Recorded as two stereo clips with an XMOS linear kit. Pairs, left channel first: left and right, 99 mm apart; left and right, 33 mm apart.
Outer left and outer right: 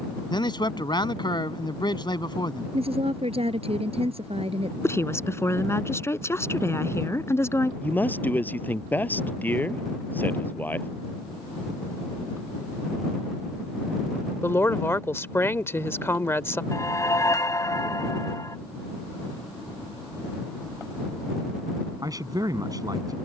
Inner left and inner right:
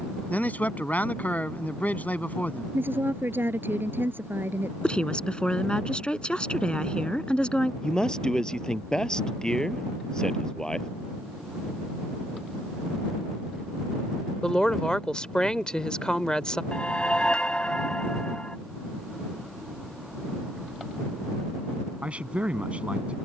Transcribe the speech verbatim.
Then they swept around the curve, and the bridge lay before them. Missus Lawford's attitude intensified, and it... But he was before the magistrates yesterday, I hear, and is going... You must do as you think best, dear, said his wife. The Lord of Arkle sprang to his comrade's side. I should very much like to...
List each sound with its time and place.
0.3 s a man speaking: 50° left (ahead or behind)
2.7 s a woman speaking: 75° right (ahead or behind)
4.8 s a woman speaking: 25° left (ahead or behind)
7.8 s a man speaking: 20° left (ahead or behind)
14.4 s a woman speaking: 25° left (ahead or behind)
16.7 s a whoosh: 30° left (ahead or behind)
22.0 s a man speaking: 40° right (ahead or behind)